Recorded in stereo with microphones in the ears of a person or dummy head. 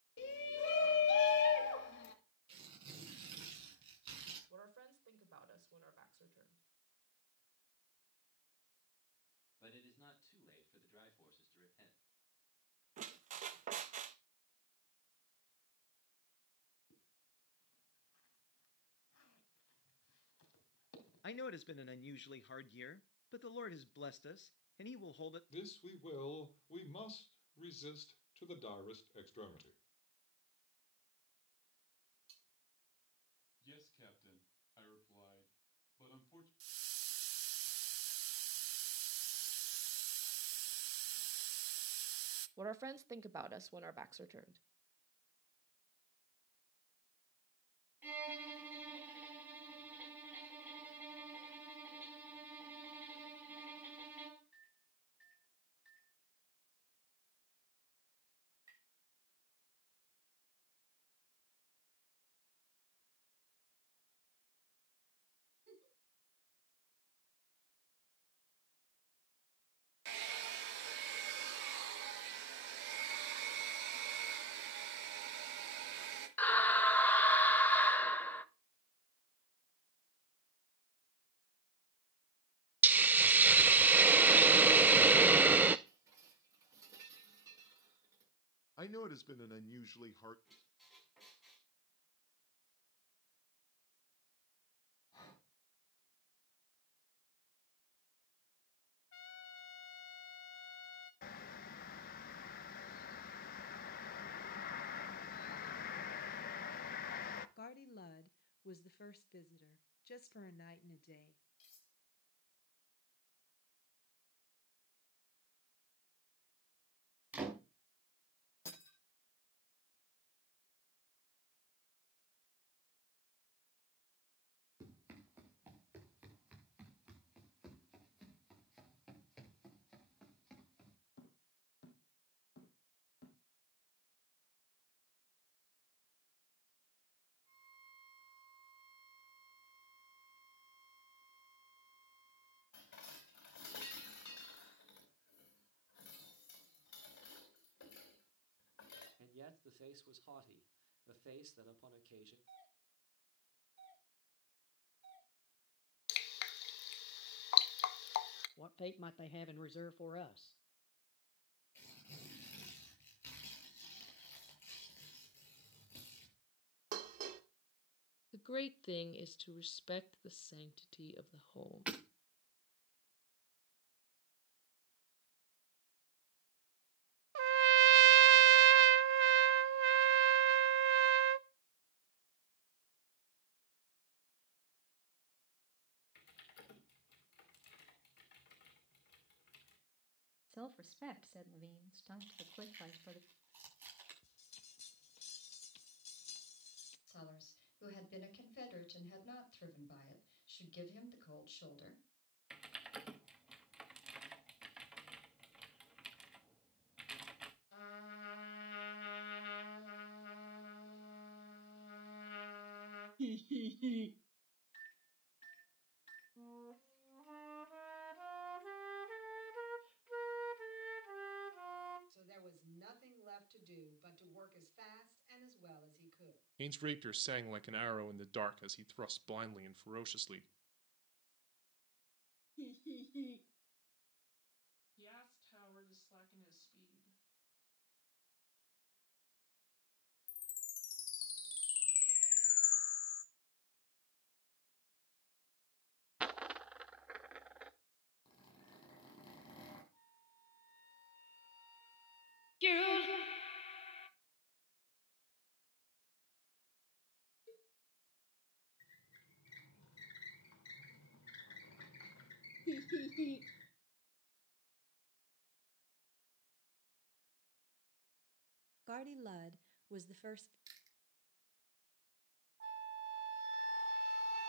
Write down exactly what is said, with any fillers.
What our friends think about us when our backs are turned. But it is not too late for the Dry Forces to repent. I know it has been an unusually hard year, but the Lord has blessed us, and he will hold it. This we will. We must resist to the direst extremity. Yes, Captain, I replied, but unfortunately... What our friends think about us when our backs are turned. I know it has been an unusually hard... Gardy Ludd was the first visitor, just for a night and a day. And yet the face was haughty, a face that upon occasion... What fate might they have in reserve for us? The great thing is to respect the sanctity of the home. Self-respect, said Levine, stung to the quick by his brother. Sellers, who had been a Confederate and had not thriven by it, should give him the cold shoulder. Hee hee hee. So there was nothing left to do but to work as fast and as well as he could. Haynes' rapier sang like an arrow in the dark as he thrust blindly and ferociously. He asked Howard to slacken his speed. Gardy Ludd was the first...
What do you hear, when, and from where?
0.2 s a shout: 65° left (ahead or behind), 2.5 m
2.5 s tearing paper: 35° right (ahead or behind), 6.5 m
4.5 s a woman speaking: 65° right (ahead or behind), 4.5 m
9.6 s a man speaking: 15° left (ahead or behind), 8.5 m
13.0 s a squeak: 35° right (ahead or behind), 0.8 m
16.9 s a zipper: 80° left, 3 m
21.2 s a man speaking: 50° left (ahead or behind), 0.7 m
25.5 s a man speaking: 35° left (ahead or behind), 2.5 m
32.3 s cutlery clinking: 35° right (ahead or behind), 6 m
33.6 s a man speaking: 20° left (ahead or behind), 6.5 m
36.6 s a hiss: 80° right, 0.8 m
42.6 s a woman speaking: 20° right (ahead or behind), 1.0 m
48.0 s a violin: 10° right (ahead or behind), 4 m
54.5 s a microwave: 5° right (ahead or behind), 6 m
58.7 s tapping: 20° right (ahead or behind), 6.5 m
65.7 s a giggle: 35° right (ahead or behind), 6 m
70.0 s a hair dryer: 60° right (ahead or behind), 2.5 m
76.4 s a scream: 10° left (ahead or behind), 1.3 m
82.8 s a hiss: 5° right (ahead or behind), 0.5 m
85.9 s dishes clattering: 20° right (ahead or behind), 9 m
88.8 s a man speaking: 20° left (ahead or behind), 0.8 m
90.5 s a squeak: centre (ahead or behind), 8 m
95.1 s breathing: 20° left (ahead or behind), 8 m
99.1 s a trumpet: 65° left (ahead or behind), 0.9 m
101.2 s a bird: 50° left (ahead or behind), 0.8 m
107.6 s a woman speaking: 45° left (ahead or behind), 1.0 m
111.6 s cutlery clinking: 35° left (ahead or behind), 4 m
117.3 s a door slam: 10° right (ahead or behind), 6.5 m
118.7 s breaking glass: 15° left (ahead or behind), 8.5 m
124.8 s running footsteps: 20° right (ahead or behind), 6.5 m; by 131.0 s 5° left (ahead or behind), 9 m
131.2 s footsteps: 60° left (ahead or behind), 3 m; by 133.4 s 50° left (ahead or behind), 4.5 m
137.4 s a violin: 20° right (ahead or behind), 8 m
142.7 s dishes clattering: 60° left (ahead or behind), 4 m
149.2 s a man speaking: 80° right, 2 m
152.5 s a doorbell: 60° right (ahead or behind), 4.5 m
156.1 s dripping: 55° left (ahead or behind), 0.6 m
158.6 s a man speaking: 30° left (ahead or behind), 0.6 m
161.8 s tearing paper: 10° left (ahead or behind), 7 m
166.9 s dishes clattering: 50° right (ahead or behind), 2 m
168.3 s a woman speaking: 30° left (ahead or behind), 0.7 m
171.9 s hammering: 10° right (ahead or behind), 8 m
177.3 s a trumpet: 55° right (ahead or behind), 0.5 m
186.2 s typing on a keyboard: 55° left (ahead or behind), 2.5 m
190.5 s a woman speaking: 5° right (ahead or behind), 1.9 m
192.2 s crushing: 15° right (ahead or behind), 7.5 m
194.2 s a bell: 35° left (ahead or behind), 0.8 m
197.1 s a woman speaking: 55° left (ahead or behind), 4.5 m
202.5 s typing on a keyboard: centre (ahead or behind), 1.3 m
207.7 s a trumpet: 65° left (ahead or behind), 4 m
213.2 s laughter: 35° right (ahead or behind), 1.0 m
214.7 s a microwave: 40° left (ahead or behind), 2 m
216.4 s a flute: 5° right (ahead or behind), 1.8 m
222.1 s a woman speaking: 55° right (ahead or behind), 5.5 m
226.6 s a man speaking: 30° right (ahead or behind), 0.9 m
232.6 s laughter: 15° left (ahead or behind), 2 m
235.0 s a woman speaking: 20° left (ahead or behind), 7 m
240.3 s a chime: 75° left (ahead or behind), 1.0 m
246.2 s a dropped coin: 5° right (ahead or behind), 0.7 m
248.2 s a zipper: 25° left (ahead or behind), 7 m
249.9 s a flute: 15° left (ahead or behind), 7 m
252.6 s singing: 35° left (ahead or behind), 0.7 m
257.5 s a cowbell: 45° left (ahead or behind), 5 m
258.8 s a squeak: 85° left, 2.5 m
262.7 s laughter: 40° left (ahead or behind), 0.9 m
268.9 s a woman speaking: 35° right (ahead or behind), 0.8 m
270.7 s chewing: 20° right (ahead or behind), 2.5 m
272.6 s a flute: 65° right (ahead or behind), 4 m